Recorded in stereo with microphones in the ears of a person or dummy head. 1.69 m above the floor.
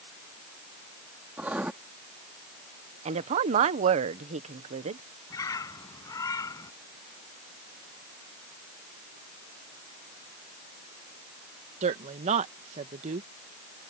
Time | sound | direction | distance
1.4 | writing | 15° right (ahead or behind) | ?
3.0 | a woman speaking | 35° right (ahead or behind) | ?
5.3 | a bird | 20° left (ahead or behind) | ?
11.8 | a woman speaking | 45° right (ahead or behind) | ?